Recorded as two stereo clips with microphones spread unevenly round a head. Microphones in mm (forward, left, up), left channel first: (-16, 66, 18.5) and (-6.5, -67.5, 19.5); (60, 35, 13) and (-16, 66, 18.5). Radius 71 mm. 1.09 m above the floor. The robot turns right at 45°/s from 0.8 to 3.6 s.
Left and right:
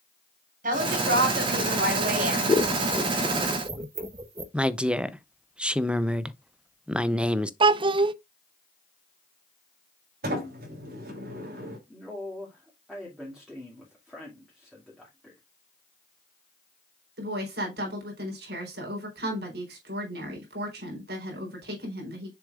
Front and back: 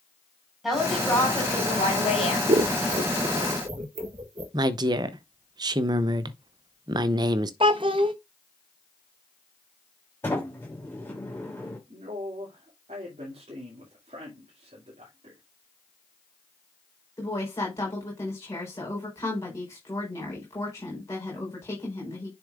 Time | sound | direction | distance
0.6 | a woman speaking | 115° right | 4 m
2.5 | scissors | 160° left | 0.9 m
4.5 | a woman speaking | 165° right | 0.7 m
7.6 | a child speaking | 145° right | 0.6 m
10.2 | a sliding door | 95° right | 3 m
11.9 | a man speaking | 170° right | 2.5 m
17.2 | a woman speaking | 95° right | 4 m